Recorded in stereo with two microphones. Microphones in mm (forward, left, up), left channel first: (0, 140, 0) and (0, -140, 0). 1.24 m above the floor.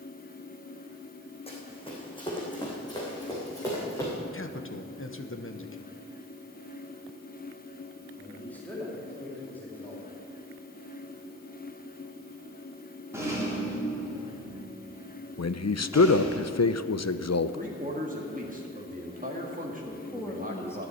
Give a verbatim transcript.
Capital, answered the mendicant. When he stood up, his face was exalted. Three quarters at least of the entire function were occupied.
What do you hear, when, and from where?
1.5 s running footsteps: 20° left (ahead or behind), 3.5 m; by 4.2 s 10° left (ahead or behind), 5 m
4.3 s a man speaking: 45° left (ahead or behind), 1.0 m
8.2 s a man speaking: 5° left (ahead or behind), 3 m
13.1 s a rattle: 10° right (ahead or behind), 3.5 m
15.4 s a man speaking: 65° left (ahead or behind), 0.6 m
17.5 s a man speaking: 30° right (ahead or behind), 1.7 m
19.9 s a woman speaking: 10° left (ahead or behind), 2 m